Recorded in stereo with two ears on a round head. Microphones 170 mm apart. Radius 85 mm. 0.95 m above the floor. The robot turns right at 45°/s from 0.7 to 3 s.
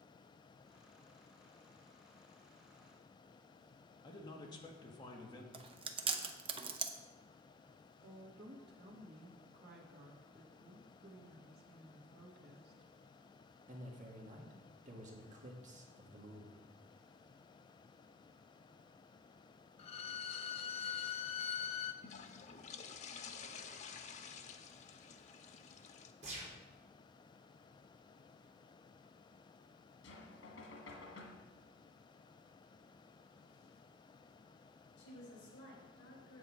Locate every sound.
4.0 s a man speaking: 25° left (ahead or behind), 1.5 m
5.5 s chewing: 30° right (ahead or behind), 0.7 m
8.0 s a woman speaking: 55° right (ahead or behind), 2 m
13.7 s a man speaking: 40° right (ahead or behind), 1.7 m
19.8 s a violin: 35° left (ahead or behind), 0.7 m
22.0 s a toilet flushing: 40° left (ahead or behind), 0.7 m
26.2 s a gunshot: 40° right (ahead or behind), 4 m
30.0 s knocking: 70° left (ahead or behind), 1.4 m
35.0 s a woman speaking: 65° left (ahead or behind), 4.5 m